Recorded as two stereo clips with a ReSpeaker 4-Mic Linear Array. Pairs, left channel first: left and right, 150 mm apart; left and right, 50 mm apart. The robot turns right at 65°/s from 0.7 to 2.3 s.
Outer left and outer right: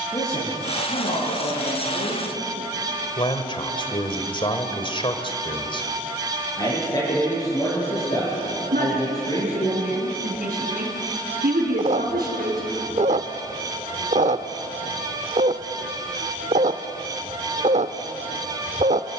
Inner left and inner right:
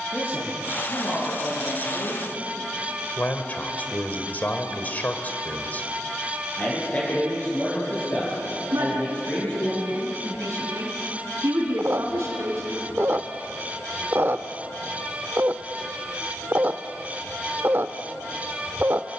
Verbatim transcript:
Listen, you are already free. Lamb chops feel as exotic as shark's fins. And academic smart as stuff. I've been trained to impatiently. He is understood.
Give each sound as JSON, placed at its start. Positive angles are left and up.
{"t": 0.1, "sound": "a man speaking", "azimuth_deg": 25, "distance_m": 7.0}
{"t": 3.2, "sound": "a man speaking", "side_deg": 35, "distance_m": 2.0}
{"t": 6.6, "sound": "a man speaking", "side_deg": 25, "distance_m": 7.5}
{"t": 8.7, "sound": "a woman speaking", "side_deg": -75, "distance_m": 4.5}
{"t": 11.8, "sound": "a squeak", "side_deg": -50, "distance_m": 0.7}